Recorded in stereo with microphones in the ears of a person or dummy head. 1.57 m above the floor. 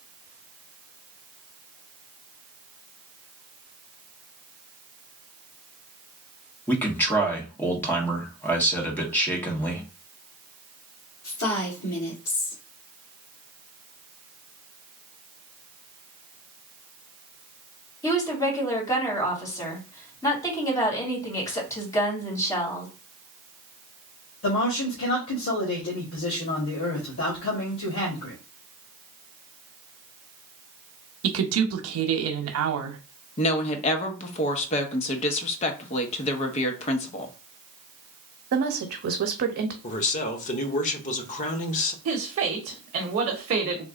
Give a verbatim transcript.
We can try, old-timer, I said a bit shakenly. Five minutes. He was the regular gunner officer, not thinking about anything except his guns and shells. The Martians cannot consolidate any position on the Earth without coming to hand grip. He could duplicate it in an hour. No one had ever before spoken so disrespectfully to their revered principal. The message was whispered into... For herself, the new worship was a crowning... His fate, and what a fate it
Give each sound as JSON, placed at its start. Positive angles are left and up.
{"t": 6.7, "sound": "a man speaking", "side_deg": 5, "distance_m": 1.3}
{"t": 11.2, "sound": "a woman speaking", "side_deg": 80, "distance_m": 1.6}
{"t": 18.0, "sound": "a woman speaking", "side_deg": 15, "distance_m": 2.0}
{"t": 24.4, "sound": "a man speaking", "side_deg": 75, "distance_m": 1.3}
{"t": 31.2, "sound": "a woman speaking", "side_deg": -75, "distance_m": 0.8}
{"t": 33.4, "sound": "a woman speaking", "side_deg": 35, "distance_m": 0.9}
{"t": 38.5, "sound": "a woman speaking", "side_deg": -50, "distance_m": 0.9}
{"t": 39.8, "sound": "a man speaking", "side_deg": 40, "distance_m": 1.1}
{"t": 42.0, "sound": "a woman speaking", "side_deg": -35, "distance_m": 0.7}